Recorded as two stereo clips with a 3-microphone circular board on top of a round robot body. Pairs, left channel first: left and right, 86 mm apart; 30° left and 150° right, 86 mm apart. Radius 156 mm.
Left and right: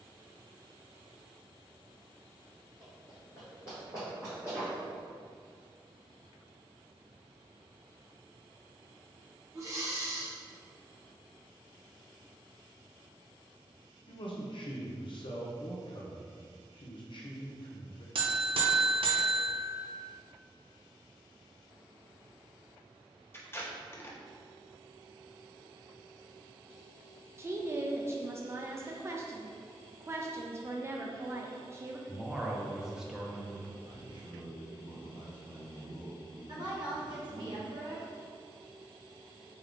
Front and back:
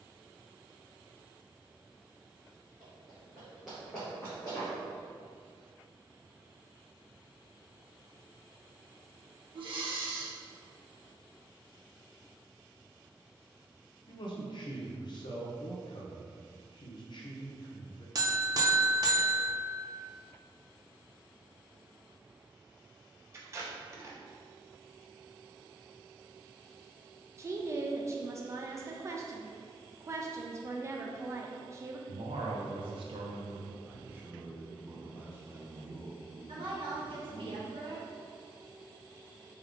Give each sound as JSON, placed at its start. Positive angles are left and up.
{"t": 2.8, "sound": "running footsteps", "azimuth_deg": -135, "distance_m": 1.2}
{"t": 9.5, "sound": "breathing", "azimuth_deg": -140, "distance_m": 1.0}
{"t": 14.1, "sound": "a man speaking", "azimuth_deg": 65, "distance_m": 0.7}
{"t": 18.1, "sound": "a buzzer", "azimuth_deg": -105, "distance_m": 0.7}
{"t": 23.3, "sound": "tape being pulled", "azimuth_deg": 150, "distance_m": 0.7}
{"t": 27.4, "sound": "a woman speaking", "azimuth_deg": -125, "distance_m": 0.6}
{"t": 32.1, "sound": "a man speaking", "azimuth_deg": -175, "distance_m": 0.6}
{"t": 33.9, "sound": "a man speaking", "azimuth_deg": -85, "distance_m": 1.1}
{"t": 36.5, "sound": "a woman speaking", "azimuth_deg": -125, "distance_m": 1.2}